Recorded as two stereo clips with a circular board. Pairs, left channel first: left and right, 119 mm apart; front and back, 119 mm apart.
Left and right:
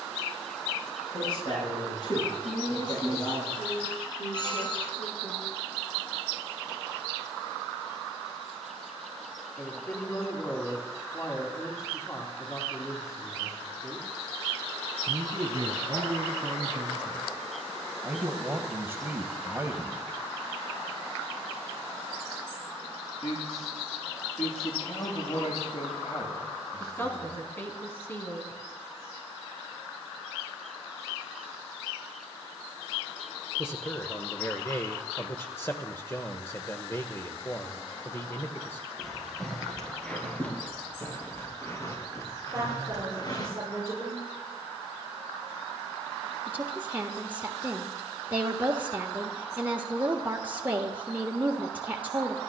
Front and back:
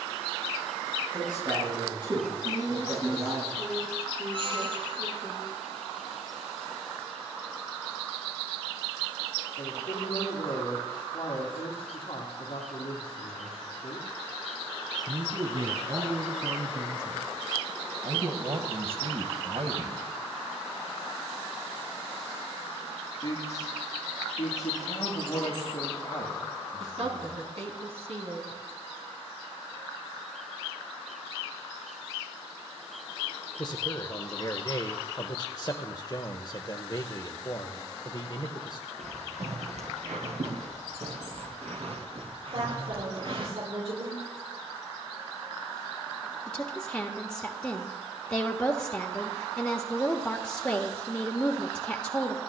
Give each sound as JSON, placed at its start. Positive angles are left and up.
{"t": 1.1, "sound": "a man speaking", "azimuth_deg": 135, "distance_m": 9.5}
{"t": 2.4, "sound": "a woman speaking", "azimuth_deg": 125, "distance_m": 6.0}
{"t": 4.3, "sound": "a squeak", "azimuth_deg": 140, "distance_m": 2.0}
{"t": 9.6, "sound": "a man speaking", "azimuth_deg": 35, "distance_m": 3.0}
{"t": 15.1, "sound": "a man speaking", "azimuth_deg": -140, "distance_m": 5.0}
{"t": 18.0, "sound": "a man speaking", "azimuth_deg": -160, "distance_m": 1.9}
{"t": 23.2, "sound": "a man speaking", "azimuth_deg": 50, "distance_m": 7.5}
{"t": 26.8, "sound": "a woman speaking", "azimuth_deg": 160, "distance_m": 3.0}
{"t": 33.6, "sound": "a man speaking", "azimuth_deg": 30, "distance_m": 1.0}
{"t": 39.0, "sound": "footsteps", "azimuth_deg": 180, "distance_m": 4.0}
{"t": 42.5, "sound": "a woman speaking", "azimuth_deg": -155, "distance_m": 10.0}
{"t": 46.5, "sound": "a woman speaking", "azimuth_deg": -65, "distance_m": 1.4}